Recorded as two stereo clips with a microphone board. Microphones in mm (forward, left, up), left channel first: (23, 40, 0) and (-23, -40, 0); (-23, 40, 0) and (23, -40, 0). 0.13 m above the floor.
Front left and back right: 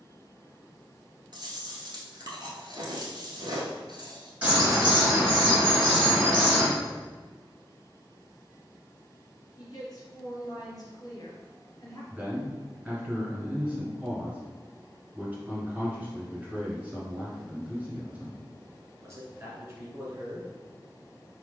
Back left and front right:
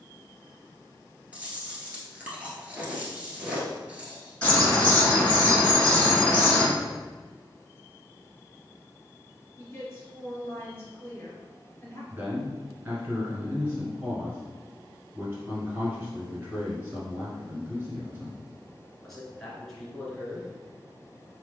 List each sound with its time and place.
1.3 s chewing: 130° right, 1.1 m
4.4 s a bird: straight behind, 2.0 m
9.6 s a woman speaking: 70° left, 1.8 m
12.1 s a man speaking: 70° right, 1.5 m
19.0 s a man speaking: 155° right, 1.9 m